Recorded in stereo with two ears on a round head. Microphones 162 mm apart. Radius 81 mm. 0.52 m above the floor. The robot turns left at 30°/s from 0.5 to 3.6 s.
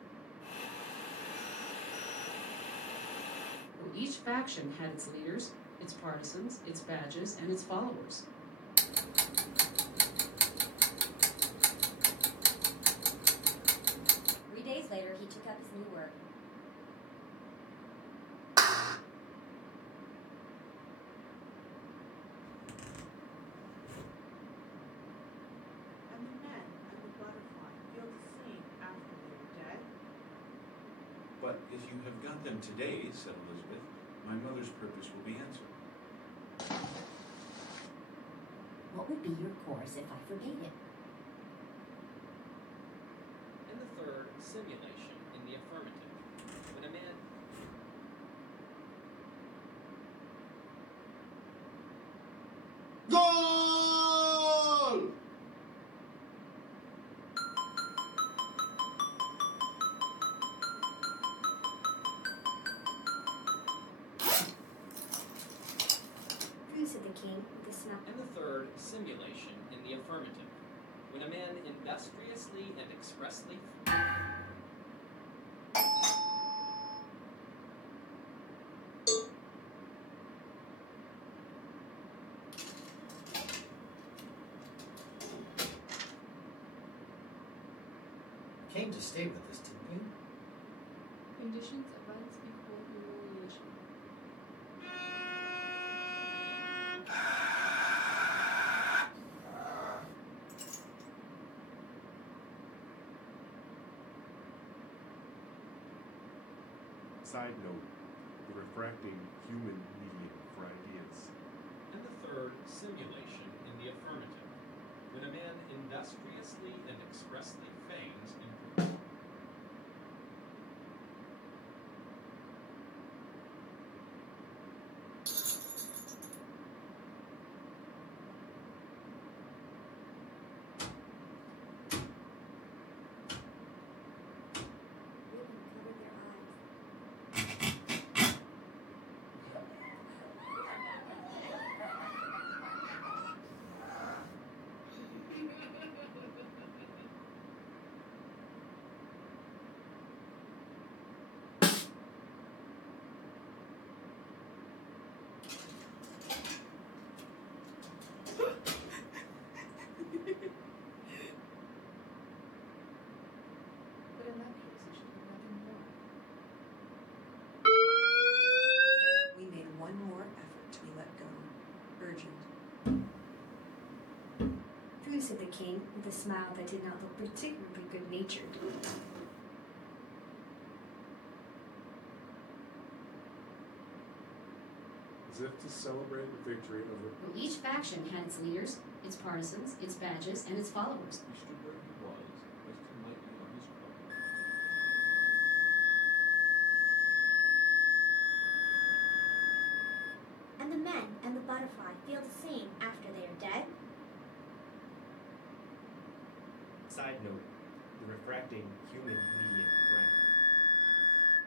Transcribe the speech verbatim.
Well, each faction had its leaders, its partisans, its badges, and its followers. Three days later, he took up his new work. And the men and the butterfly feel the same after they are dead. But if you have got them today, said Elizabeth, my mother's purpose will be answered. What would be your course if I forbade it? And the third, simulation in the affirmative. When a man... Goal! Said the king with a snap. And the third, simulation in the affirmative. When a man industriously and expressly... Came to stay with us, didn't you? Conditions of unspeakable humiliation. Side note, the refracting human medium for ideas. And the third, simulation in the affirmative. When a man industriously and expressly feigns in said the king with a smile that did not look particularly good-natured. As if to celebrate the victory over... Well, each faction had its leaders, its partisans, its badges, and its followers. He stood where he was, resting lightly on his club. And the men and the butterfly feel the same after they are dead. Side note, the refracting human medium friend.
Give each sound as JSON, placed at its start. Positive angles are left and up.
{"t": 3.8, "sound": "a woman speaking", "side_deg": 15, "distance_m": 1.3}
{"t": 8.8, "sound": "ticking", "side_deg": -10, "distance_m": 0.6}
{"t": 14.5, "sound": "a woman speaking", "side_deg": 25, "distance_m": 0.9}
{"t": 18.6, "sound": "a clap", "side_deg": -20, "distance_m": 0.6}
{"t": 22.4, "sound": "a zipper", "side_deg": 45, "distance_m": 0.9}
{"t": 26.1, "sound": "a woman speaking", "side_deg": -10, "distance_m": 1.1}
{"t": 31.4, "sound": "a man speaking", "side_deg": 50, "distance_m": 1.3}
{"t": 36.6, "sound": "a splash", "side_deg": 25, "distance_m": 0.5}
{"t": 38.9, "sound": "a woman speaking", "side_deg": 10, "distance_m": 1.3}
{"t": 43.7, "sound": "a man speaking", "side_deg": -35, "distance_m": 0.7}
{"t": 46.2, "sound": "a zipper", "side_deg": 65, "distance_m": 1.8}
{"t": 53.1, "sound": "a shout", "side_deg": -25, "distance_m": 1.4}
{"t": 57.4, "sound": "a ringtone", "side_deg": 65, "distance_m": 0.8}
{"t": 64.2, "sound": "a zipper", "side_deg": -20, "distance_m": 1.2}
{"t": 66.7, "sound": "a woman speaking", "side_deg": 50, "distance_m": 1.4}
{"t": 68.1, "sound": "a man speaking", "side_deg": 30, "distance_m": 1.0}
{"t": 73.9, "sound": "a thud", "side_deg": 45, "distance_m": 2.0}
{"t": 75.7, "sound": "a doorbell", "side_deg": 35, "distance_m": 1.6}
{"t": 79.1, "sound": "a cowbell", "side_deg": 20, "distance_m": 0.8}
{"t": 82.5, "sound": "a dropped coin", "side_deg": 50, "distance_m": 1.0}
{"t": 85.9, "sound": "crumpling", "side_deg": -35, "distance_m": 0.8}
{"t": 88.6, "sound": "a man speaking", "side_deg": 60, "distance_m": 2.5}
{"t": 91.4, "sound": "a woman speaking", "side_deg": 20, "distance_m": 1.0}
{"t": 94.8, "sound": "a violin", "side_deg": 80, "distance_m": 2.0}
{"t": 97.1, "sound": "breathing", "side_deg": 80, "distance_m": 2.0}
{"t": 99.1, "sound": "a cat meowing", "side_deg": -10, "distance_m": 0.9}
{"t": 100.5, "sound": "a clink", "side_deg": 75, "distance_m": 1.6}
{"t": 107.2, "sound": "a man speaking", "side_deg": 15, "distance_m": 0.6}
{"t": 111.9, "sound": "a man speaking", "side_deg": 60, "distance_m": 2.5}
{"t": 118.8, "sound": "a snare drum", "side_deg": 60, "distance_m": 0.8}
{"t": 125.3, "sound": "a bell", "side_deg": -15, "distance_m": 0.6}
{"t": 130.8, "sound": "an alarm clock", "side_deg": 55, "distance_m": 2.5}
{"t": 135.3, "sound": "a woman speaking", "side_deg": 45, "distance_m": 1.6}
{"t": 137.3, "sound": "a zipper", "side_deg": -5, "distance_m": 0.7}
{"t": 139.3, "sound": "a giggle", "side_deg": 20, "distance_m": 0.8}
{"t": 143.4, "sound": "a cat meowing", "side_deg": 85, "distance_m": 2.0}
{"t": 144.8, "sound": "laughter", "side_deg": 40, "distance_m": 1.9}
{"t": 151.6, "sound": "a snare drum", "side_deg": 30, "distance_m": 0.6}
{"t": 155.4, "sound": "a dropped coin", "side_deg": 45, "distance_m": 1.7}
{"t": 158.4, "sound": "a giggle", "side_deg": 0, "distance_m": 2.0}
{"t": 164.2, "sound": "a woman speaking", "side_deg": 55, "distance_m": 1.7}
{"t": 167.7, "sound": "an alarm", "side_deg": 70, "distance_m": 2.0}
{"t": 169.3, "sound": "a woman speaking", "side_deg": 5, "distance_m": 0.9}
{"t": 172.8, "sound": "a thud", "side_deg": 70, "distance_m": 1.3}
{"t": 175.0, "sound": "a woman speaking", "side_deg": 55, "distance_m": 2.5}
{"t": 178.3, "sound": "a drawer", "side_deg": -85, "distance_m": 0.5}
{"t": 185.3, "sound": "a man speaking", "side_deg": 20, "distance_m": 0.8}
{"t": 187.2, "sound": "a woman speaking", "side_deg": 45, "distance_m": 2.0}
{"t": 191.3, "sound": "a man speaking", "side_deg": 35, "distance_m": 2.5}
{"t": 194.1, "sound": "a flute", "side_deg": -35, "distance_m": 0.8}
{"t": 200.6, "sound": "a woman speaking", "side_deg": -25, "distance_m": 0.9}
{"t": 206.9, "sound": "a man speaking", "side_deg": 45, "distance_m": 1.1}
{"t": 209.1, "sound": "a flute", "side_deg": 35, "distance_m": 1.9}